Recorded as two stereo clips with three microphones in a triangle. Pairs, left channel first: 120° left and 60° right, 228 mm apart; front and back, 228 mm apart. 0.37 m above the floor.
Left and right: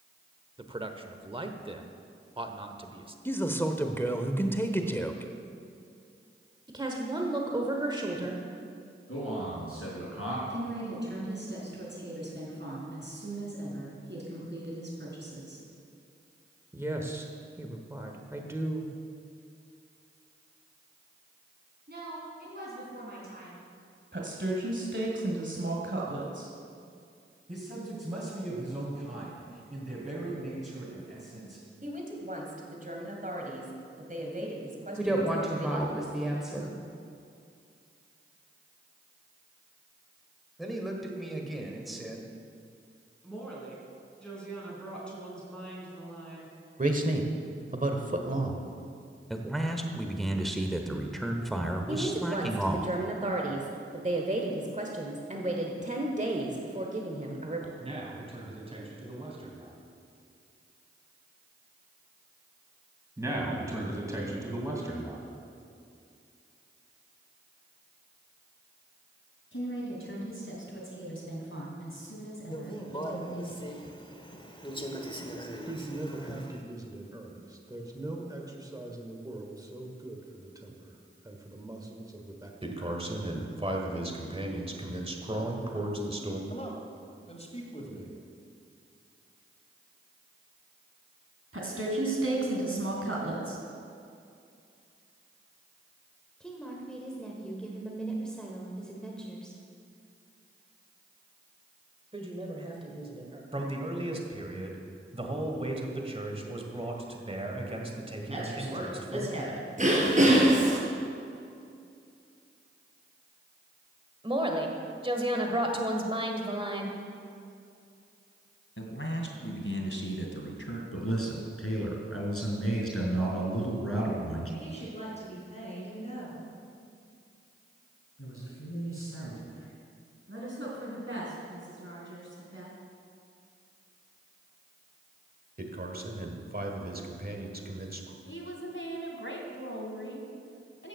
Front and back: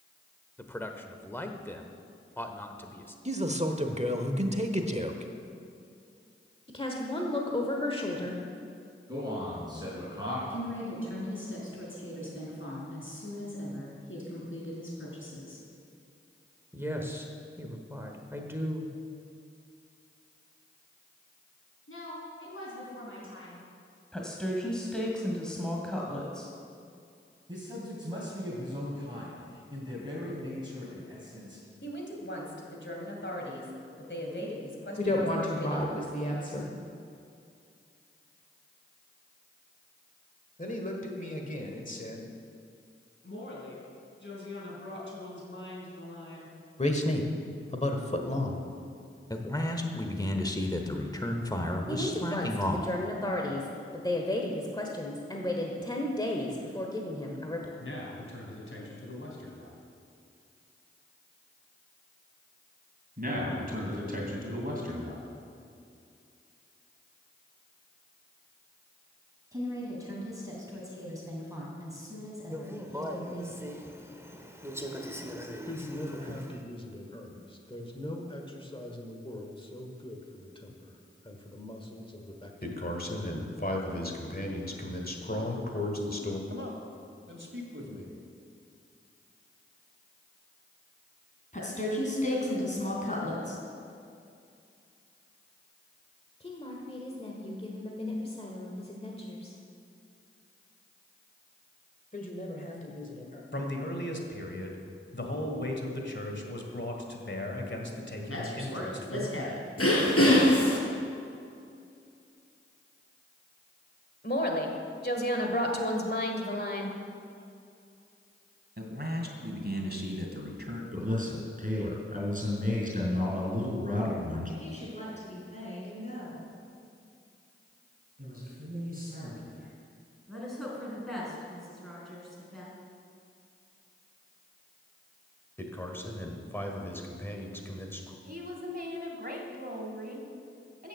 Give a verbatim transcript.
The production of light, then, ought not to be as... She's the sort of girl who can take a joke. He cast one look over her shoulder. Go on, said Lecoq. Henry turned his steps towards Haversbank Farm as soon as ever he had completed his purchases. Yes, he replied. I do. No, it was before my time. Cut sturgeon steaks into small cutlets. His subjects must be of his own kind, in their very nature and essence. He went at once to the German authorities, but they evaded his questions. We don't want to lie, was the answer. Then he looked at me again and said, Morally, Josiana brought to one's mind the line. Great snake, about a foot long. At last, we began to see that the return fire was slacking off. The German authorities, but they evaded his questions and waited ten days before giving him a report. Now, we turn his attention to the western half. Now, we turn his attention to the western half. Henry had turned his steps towards Haversbank Farm as soon as ever. He's never have to use it in earnest. There's no exercise in the world so good for the temper and for the muscles of the back. Carson and five of his companions commenced crawling towards the stone. Come up and speak with me. Cut sturgeon steaks into small cutlets. King Mark made his nephew give him a minute recital of his adventures. Did you never have to use it in earnest? From the earliest period, the whole weight of the church was brought to bear against the taking of interest. Morally, Josiana brought to one's mind the line. At last, we began to see that the return. But listen, Taylor, I was amazed and not a little rattled when you. If you should like to be paid, you know. There was a curious sound in there. Let us hope for the best, Missus Rogers, said Beth. Kit Carson and five of his companions commenced. He was a man of great drollery.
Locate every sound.
0.6 s a man speaking: 65° right, 0.9 m
3.2 s a man speaking: 170° right, 1.0 m
6.7 s a woman speaking: 20° right, 1.2 m
9.1 s a man speaking: 110° left, 5 m
10.5 s a woman speaking: 25° right, 4.5 m
16.7 s a woman speaking: 120° right, 1.2 m
21.9 s a woman speaking: 20° right, 4.5 m
24.1 s a woman speaking: 85° right, 1.7 m
27.5 s a man speaking: 115° right, 2.5 m
31.8 s a woman speaking: 15° right, 2.5 m
35.0 s a woman speaking: 25° left, 1.4 m
40.6 s a man speaking: 30° left, 1.8 m
43.2 s a woman speaking: 35° left, 3 m
46.8 s a man speaking: 40° right, 1.3 m
49.3 s a man speaking: 35° left, 1.0 m
51.9 s a woman speaking: 55° right, 1.3 m
57.8 s a man speaking: straight ahead, 3.5 m
63.2 s a man speaking: 135° right, 2.5 m
69.5 s a woman speaking: 105° left, 3 m
72.5 s a man speaking: 120° left, 1.2 m
75.7 s a man speaking: 15° right, 1.4 m
82.6 s a man speaking: 10° right, 1.8 m
86.5 s a man speaking: 175° left, 2.5 m
91.5 s a woman speaking: 55° right, 3.5 m
96.4 s a woman speaking: 35° left, 1.6 m
102.1 s a man speaking: 15° right, 1.7 m
103.5 s a man speaking: 5° right, 1.8 m
108.3 s a man speaking: straight ahead, 3.5 m
109.8 s throat clearing: 5° right, 2.5 m
114.2 s a woman speaking: 5° right, 1.7 m
118.8 s a man speaking: 140° left, 2.5 m
120.9 s a man speaking: 125° left, 5 m
124.6 s a woman speaking: 60° left, 5 m
128.2 s a man speaking: 130° left, 4 m
130.3 s a woman speaking: 90° right, 5 m
135.6 s a man speaking: 75° right, 1.6 m
138.2 s a woman speaking: 135° left, 2.5 m